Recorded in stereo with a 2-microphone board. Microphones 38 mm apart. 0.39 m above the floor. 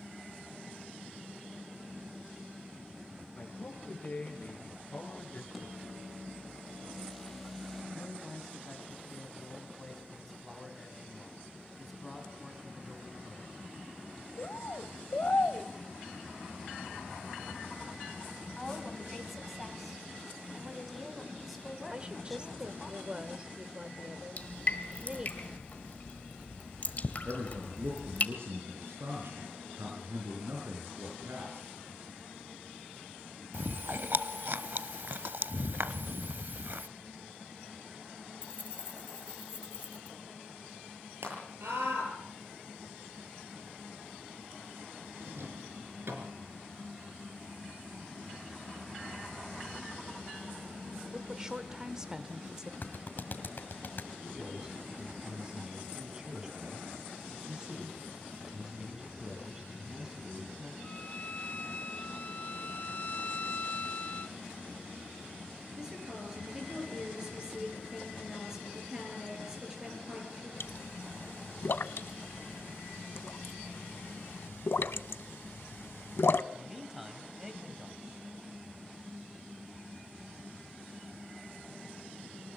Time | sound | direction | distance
3.4 | a man speaking | 35° left (ahead or behind) | 5.5 m
5.5 | a microwave | 5° left (ahead or behind) | 7.5 m
7.9 | a man speaking | 10° left (ahead or behind) | 3.5 m
14.4 | a bird | 50° left (ahead or behind) | 1.3 m
18.6 | a woman speaking | 5° left (ahead or behind) | 3 m
21.9 | a woman speaking | 25° right (ahead or behind) | 1.1 m
24.4 | dripping | 40° left (ahead or behind) | 1.3 m
27.2 | a man speaking | 75° right (ahead or behind) | 4.5 m
33.5 | chewing | 55° right (ahead or behind) | 0.5 m
38.4 | keys jangling | 60° left (ahead or behind) | 1.6 m
41.2 | a scream | 80° right | 7.5 m
45.2 | a drawer | 80° right | 3.5 m
51.1 | a woman speaking | 15° right (ahead or behind) | 0.9 m
52.8 | a clap | 55° left (ahead or behind) | 2 m
54.2 | a man speaking | 25° right (ahead or behind) | 9.5 m
60.8 | a violin | 45° left (ahead or behind) | 0.7 m
65.8 | a woman speaking | 15° right (ahead or behind) | 8 m
70.6 | a pop | 80° left | 0.6 m
76.5 | a man speaking | 10° right (ahead or behind) | 1.7 m